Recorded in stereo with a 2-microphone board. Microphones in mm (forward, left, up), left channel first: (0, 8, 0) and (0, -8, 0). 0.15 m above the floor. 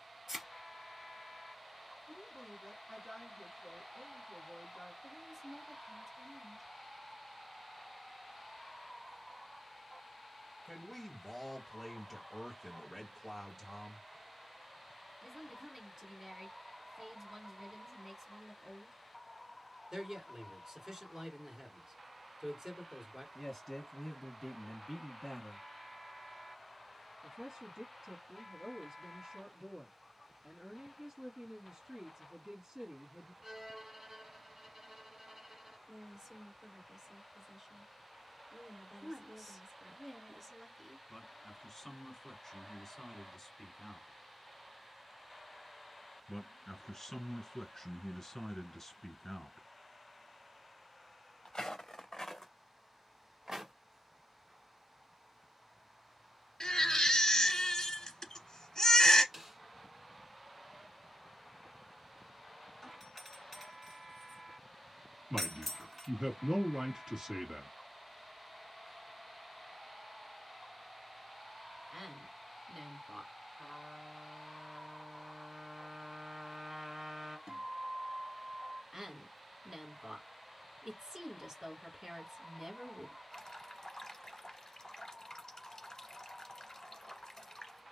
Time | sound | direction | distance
0.3 | a thud | 5° right (ahead or behind) | 1.1 m
2.1 | a woman speaking | 20° left (ahead or behind) | 1.1 m
5.0 | a woman speaking | 20° right (ahead or behind) | 1.6 m
10.7 | a man speaking | centre (ahead or behind) | 2 m
15.2 | a woman speaking | 25° right (ahead or behind) | 1.6 m
19.9 | a man speaking | 35° right (ahead or behind) | 1.9 m
23.4 | a man speaking | 15° left (ahead or behind) | 1.5 m
27.2 | a woman speaking | 30° right (ahead or behind) | 1.1 m
33.4 | a violin | 35° right (ahead or behind) | 1.6 m
35.9 | a woman speaking | 30° right (ahead or behind) | 2 m
39.0 | a woman speaking | 5° right (ahead or behind) | 2.0 m
41.1 | a man speaking | 20° left (ahead or behind) | 1.1 m
46.3 | a man speaking | 20° left (ahead or behind) | 1.8 m
51.5 | footsteps | 60° left (ahead or behind) | 0.9 m
56.6 | a baby crying | 45° left (ahead or behind) | 0.9 m
59.3 | a snare drum | 15° right (ahead or behind) | 1.3 m
62.8 | a doorbell | centre (ahead or behind) | 1.9 m
65.3 | a man speaking | 45° right (ahead or behind) | 1.7 m
71.9 | a woman speaking | 15° right (ahead or behind) | 1.3 m
73.6 | a trumpet | 35° right (ahead or behind) | 2.5 m
77.5 | a guitar | 45° right (ahead or behind) | 1.7 m
78.9 | a woman speaking | 40° right (ahead or behind) | 2 m
83.3 | dripping | 35° left (ahead or behind) | 1.3 m